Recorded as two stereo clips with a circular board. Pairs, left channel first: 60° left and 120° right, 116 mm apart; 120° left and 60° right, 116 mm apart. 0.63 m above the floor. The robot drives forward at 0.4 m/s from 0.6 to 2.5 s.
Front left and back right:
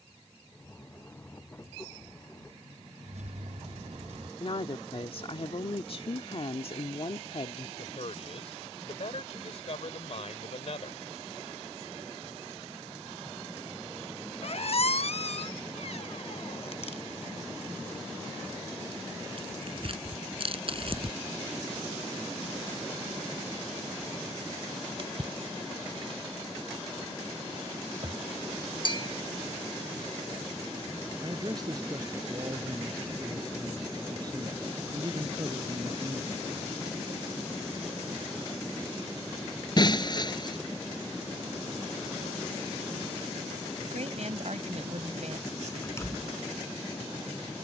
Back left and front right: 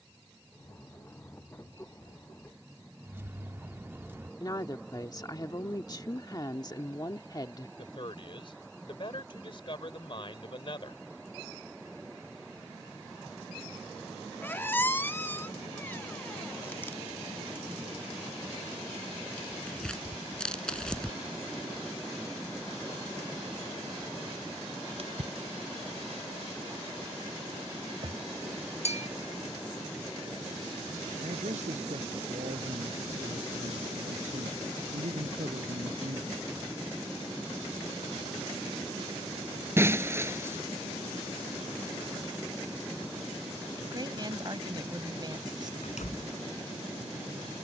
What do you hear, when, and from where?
3.0 s keys jangling: 130° right
4.4 s a woman speaking: 75° left
7.8 s a man speaking: 80° left
14.4 s a squeak: 50° left
19.4 s tearing paper: 155° right
25.0 s a splash: 85° right
28.9 s a bell: 105° left
31.2 s a man speaking: 65° right
39.8 s breaking glass: 10° left
43.8 s a woman speaking: 110° right
45.8 s a door slam: 125° left